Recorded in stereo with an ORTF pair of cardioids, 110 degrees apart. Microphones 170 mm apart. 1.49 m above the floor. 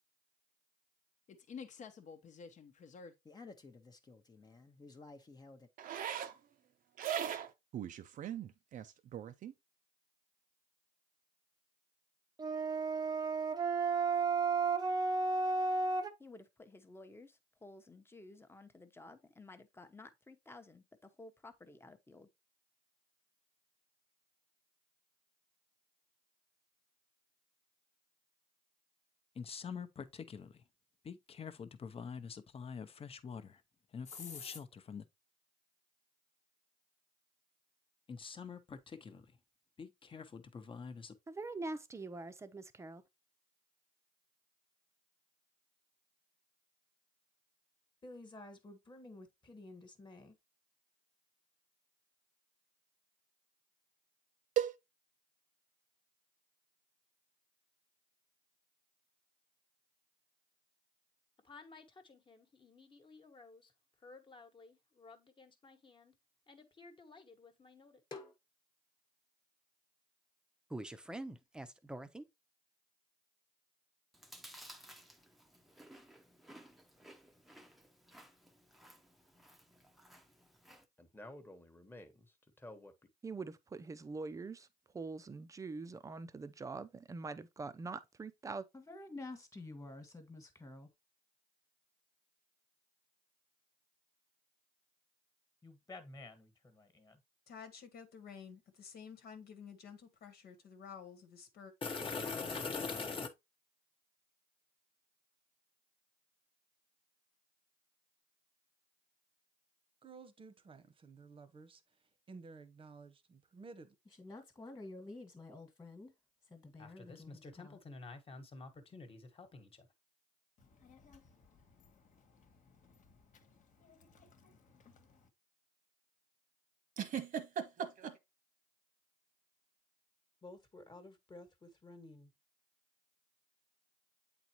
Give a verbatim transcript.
Its inaccessible position preserved the attitude of this guilty man, whose life he held in. Who is your friend? Asked Dorothy. He would have put his lawyers, Poles, and Jews onto the job, and might have got not three thousand, but the whole property out of the old. In summer particularly, be careful to provide a supply of fresh water and a cool shelter from the... In summer particularly, be careful to provide a supply... How very nasty you are, said Miss Carroll. Billy's eyes were brimming with pity and dismay. Upon my touching him, he immediately arose, purred loudly, rubbed against my hand, and appeared delighted with my notice. Who is your friend? Asked Dorothy. And now it only remains to tell what... Be- he would have put his lawyers, Poles, and Jews onto the job, and might have got not three thousand... How very nasty you are, said Miss Carroll. You bad man, returned my aunt. Tad shook out the rein, at the same time giving a gentle pressure to the rowels of his spur. Girls do triumph in their lovers, in their acknowledged and permitted... You should not squander your leaves, my old friend, said the bear. After this, Mister Templeton and I found some opportunities of helping each other. I don't know. Both were out of breath with running.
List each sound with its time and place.
1.3 s a woman speaking: 45° left, 0.9 m
3.2 s a man speaking: 25° left, 0.8 m
5.8 s a zipper: 60° right, 0.8 m
7.7 s a man speaking: 55° right, 0.6 m
12.4 s a flute: 25° right, 0.7 m
16.2 s a woman speaking: 15° left, 0.9 m
29.4 s a man speaking: 35° left, 0.7 m
34.0 s a hiss: 40° left, 1.1 m
38.1 s a man speaking: 30° left, 1.0 m
41.3 s a woman speaking: 15° right, 0.8 m
48.0 s a woman speaking: 25° left, 1.6 m
54.6 s a cowbell: 50° right, 0.6 m
61.4 s a woman speaking: 30° left, 1.3 m
68.1 s a snare drum: 25° left, 1.3 m
70.7 s a man speaking: 5° right, 0.8 m
74.1 s chewing: straight ahead, 0.8 m
81.0 s a man speaking: 10° left, 1.2 m
83.2 s a woman speaking: 20° right, 0.6 m
88.7 s a woman speaking: 20° left, 1.6 m
95.6 s a man speaking: 20° left, 1.5 m
97.5 s a woman speaking: 65° left, 1.3 m
101.8 s boiling: 30° left, 1.0 m
110.0 s a woman speaking: 30° right, 1.0 m
114.0 s a woman speaking: 20° left, 1.6 m
116.8 s a man speaking: 30° left, 1.4 m
120.6 s a child speaking: 50° left, 1.4 m
127.0 s a giggle: 55° right, 1.1 m
130.4 s a woman speaking: 25° left, 1.4 m